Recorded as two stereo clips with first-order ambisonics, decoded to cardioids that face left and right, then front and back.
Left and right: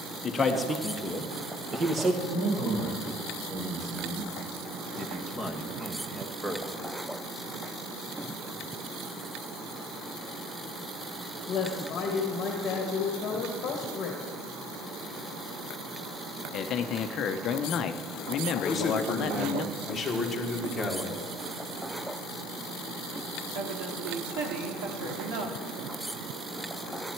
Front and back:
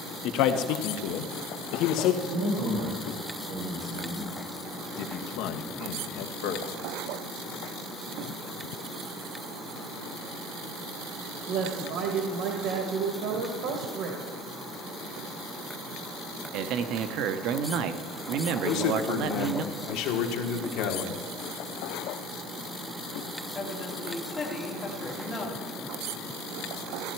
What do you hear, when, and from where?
0.2 s a man speaking: 25° left, 0.9 m; by 2.2 s 25° right, 1.6 m
2.3 s a man speaking: 150° right, 6 m
5.0 s a man speaking: 5° right, 1.1 m
11.5 s a woman speaking: 145° left, 1.3 m
16.5 s a man speaking: 140° left, 0.7 m
18.6 s a man speaking: 20° left, 1.4 m
23.6 s a woman speaking: 75° right, 2.5 m